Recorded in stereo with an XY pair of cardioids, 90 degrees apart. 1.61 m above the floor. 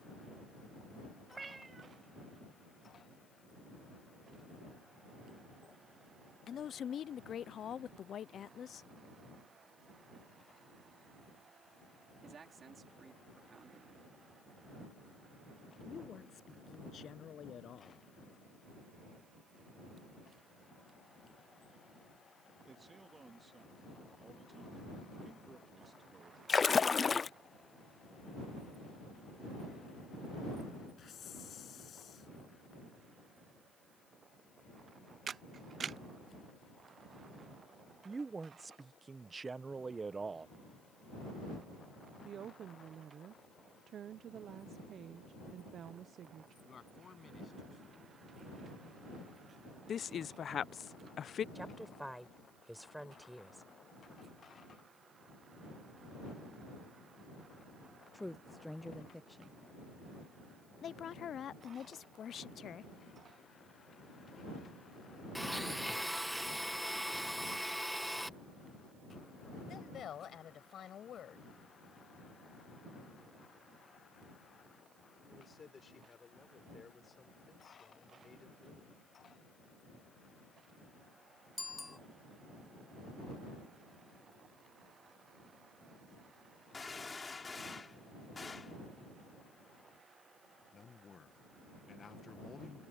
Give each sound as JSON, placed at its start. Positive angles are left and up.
{"t": 1.3, "sound": "a cat meowing", "azimuth_deg": -35}
{"t": 6.5, "sound": "a man speaking", "azimuth_deg": 60}
{"t": 12.2, "sound": "a man speaking", "azimuth_deg": -50}
{"t": 15.8, "sound": "a man speaking", "azimuth_deg": 65}
{"t": 22.7, "sound": "a man speaking", "azimuth_deg": -35}
{"t": 26.5, "sound": "a splash", "azimuth_deg": 35}
{"t": 31.0, "sound": "a hiss", "azimuth_deg": 60}
{"t": 35.3, "sound": "a camera shutter", "azimuth_deg": -50}
{"t": 38.0, "sound": "a man speaking", "azimuth_deg": -30}
{"t": 42.2, "sound": "a woman speaking", "azimuth_deg": -65}
{"t": 46.6, "sound": "a man speaking", "azimuth_deg": 50}
{"t": 49.9, "sound": "a woman speaking", "azimuth_deg": 55}
{"t": 51.5, "sound": "a woman speaking", "azimuth_deg": -5}
{"t": 58.1, "sound": "a woman speaking", "azimuth_deg": 5}
{"t": 60.8, "sound": "a woman speaking", "azimuth_deg": 60}
{"t": 65.3, "sound": "a blender", "azimuth_deg": -5}
{"t": 69.7, "sound": "a woman speaking", "azimuth_deg": 65}
{"t": 75.3, "sound": "a man speaking", "azimuth_deg": 40}
{"t": 81.6, "sound": "a bicycle bell", "azimuth_deg": 20}
{"t": 86.7, "sound": "a gunshot", "azimuth_deg": 30}
{"t": 90.7, "sound": "a man speaking", "azimuth_deg": 45}